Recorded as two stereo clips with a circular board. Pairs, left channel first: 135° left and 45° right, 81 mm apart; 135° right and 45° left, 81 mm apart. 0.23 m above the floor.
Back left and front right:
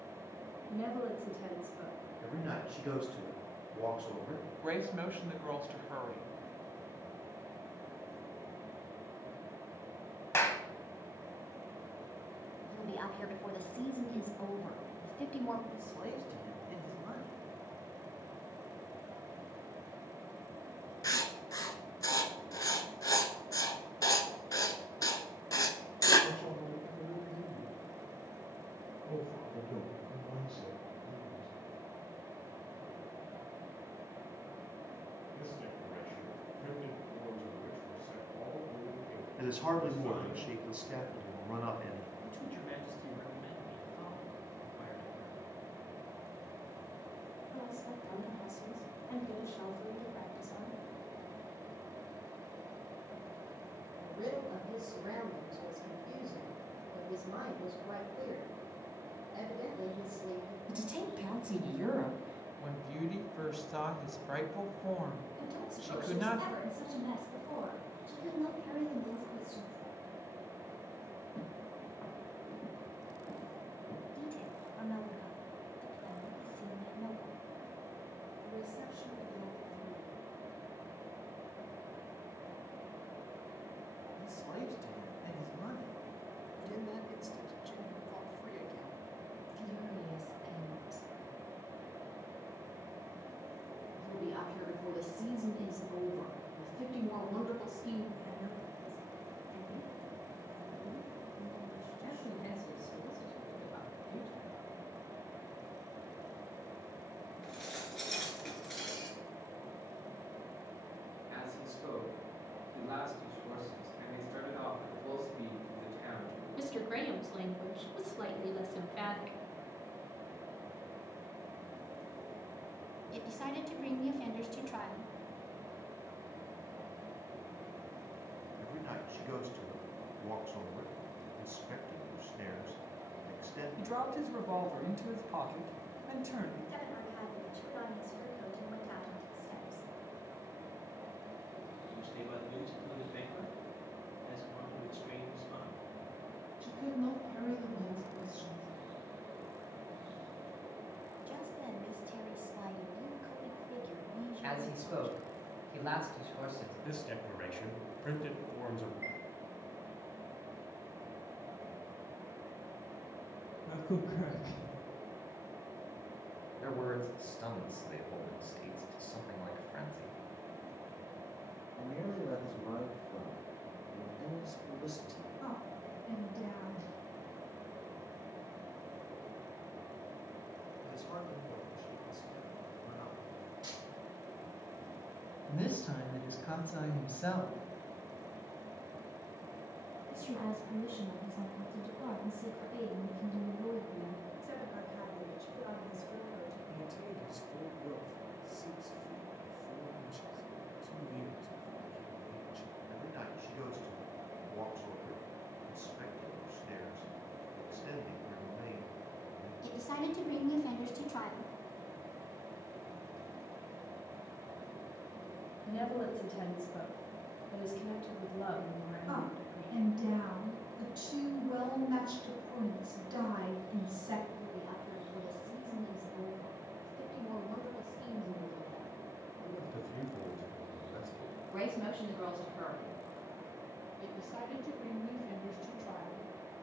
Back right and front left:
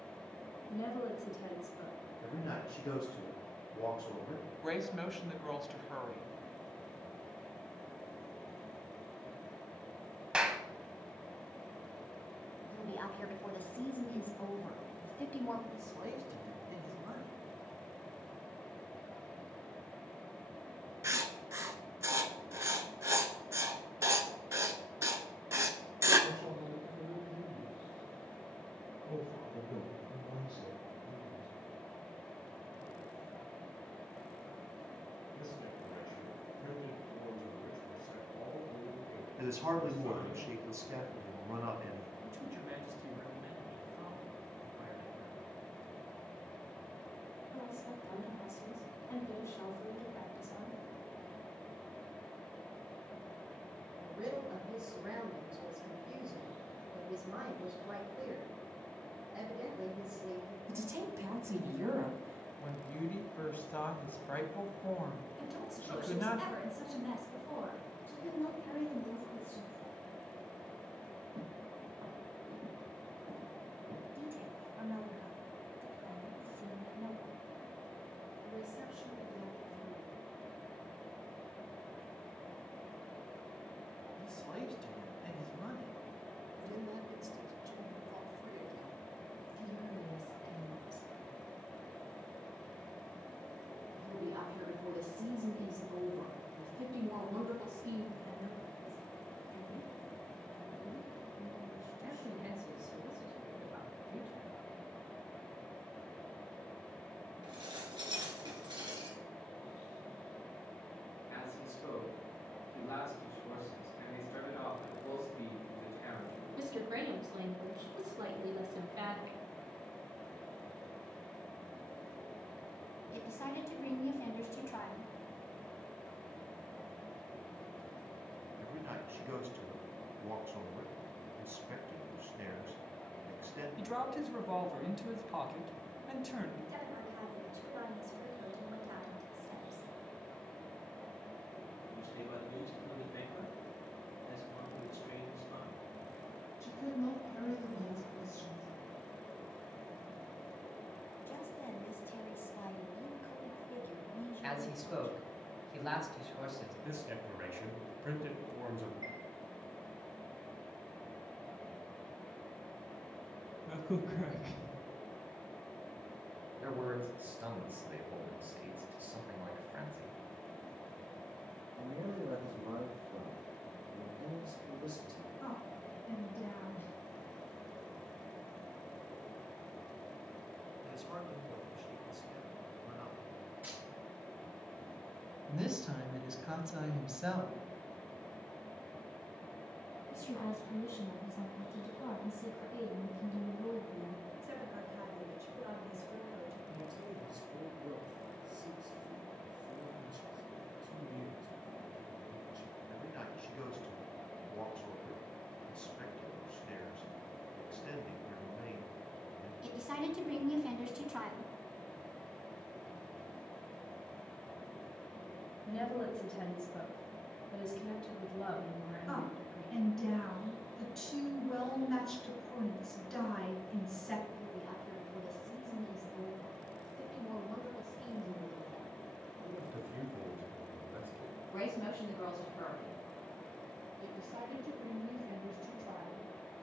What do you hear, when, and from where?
0.7 s a woman speaking: 105° right, 1.8 m
2.2 s a man speaking: 115° right, 3 m
4.6 s a woman speaking: 50° right, 1.0 m
10.3 s a clap: 110° left, 0.8 m
12.7 s a woman speaking: straight behind, 1.0 m
15.7 s a man speaking: 10° left, 1.9 m
21.0 s writing: 95° left, 0.8 m
26.2 s a man speaking: 65° left, 4 m
29.1 s a man speaking: 145° right, 4.5 m
35.4 s a man speaking: 150° right, 4 m
39.4 s a man speaking: 20° left, 1.6 m
42.2 s a man speaking: 80° left, 1.9 m
47.5 s a woman speaking: straight behind, 2 m
54.0 s a woman speaking: 30° right, 3 m
60.7 s a woman speaking: 20° left, 1.3 m
62.6 s a woman speaking: 135° right, 1.0 m
65.4 s a woman speaking: 45° right, 3.5 m
68.1 s a woman speaking: 90° right, 1.4 m
71.3 s footsteps: 60° left, 4.5 m; by 74.0 s 70° left, 3.5 m
74.2 s a woman speaking: 75° left, 1.3 m
78.4 s a woman speaking: 35° right, 3 m
84.2 s a man speaking: 150° left, 1.5 m
86.6 s a woman speaking: 45° left, 1.5 m
89.5 s a woman speaking: 130° right, 2.5 m
94.0 s a woman speaking: 35° left, 4 m
98.2 s a woman speaking: 95° right, 3 m
102.0 s a man speaking: 90° left, 1.8 m
107.4 s dishes clattering: 50° left, 2 m
111.3 s a man speaking: 85° right, 4.5 m
116.6 s a woman speaking: 45° left, 2.5 m
123.1 s a woman speaking: 140° right, 1.4 m
128.6 s a man speaking: straight ahead, 1.4 m
133.8 s a man speaking: 45° right, 1.2 m
136.7 s a woman speaking: 80° left, 3 m
141.9 s a man speaking: 155° right, 2.5 m
146.6 s a woman speaking: 105° right, 1.9 m
151.3 s a woman speaking: 95° right, 1.2 m
154.4 s a man speaking: 45° right, 1.7 m
156.8 s a man speaking: 70° left, 1.4 m
159.0 s a chime: 15° left, 2.5 m
163.7 s a crack: 135° left, 1.2 m
166.6 s a man speaking: 85° left, 1.7 m
171.8 s a man speaking: 50° left, 4.5 m
175.4 s a woman speaking: 170° right, 1.9 m
176.8 s a snare drum: 80° right, 1.0 m
180.8 s a man speaking: 130° left, 1.9 m
183.6 s a camera shutter: 20° right, 3.5 m
185.5 s a woman speaking: 110° left, 1.2 m
190.1 s a woman speaking: 95° right, 1.8 m
194.4 s a woman speaking: 5° right, 3 m
196.7 s a man speaking: 40° left, 2.5 m
202.9 s a man speaking: 70° right, 1.5 m
209.6 s a woman speaking: 120° left, 1.8 m
215.7 s a woman speaking: 165° left, 1.5 m
219.1 s a woman speaking: 50° right, 3 m
224.3 s a woman speaking: 55° right, 3 m
229.4 s a man speaking: 100° left, 2 m
231.5 s a woman speaking: 105° right, 1.6 m
234.0 s a woman speaking: 35° left, 4 m